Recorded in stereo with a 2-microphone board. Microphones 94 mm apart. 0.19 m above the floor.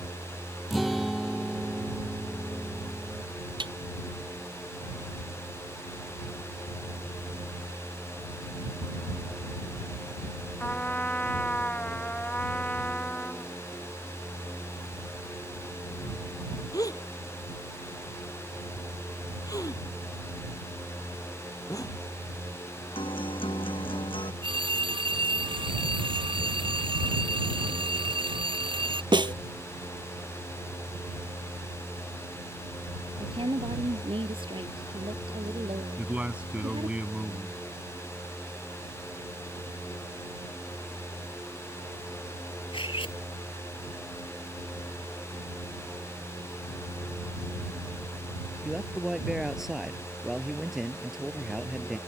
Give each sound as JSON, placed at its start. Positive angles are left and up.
{"t": 0.7, "sound": "a guitar", "side_deg": 0}
{"t": 3.6, "sound": "a snare drum", "side_deg": -60}
{"t": 10.6, "sound": "a trumpet", "side_deg": 15}
{"t": 16.7, "sound": "a gasp", "side_deg": 40}
{"t": 22.9, "sound": "a guitar", "side_deg": 70}
{"t": 24.4, "sound": "a phone ringing", "side_deg": -65}
{"t": 29.1, "sound": "a snare drum", "side_deg": -60}
{"t": 33.2, "sound": "a woman speaking", "side_deg": -70}
{"t": 36.0, "sound": "a man speaking", "side_deg": -15}
{"t": 42.7, "sound": "cutlery clinking", "side_deg": 70}
{"t": 48.6, "sound": "a man speaking", "side_deg": -5}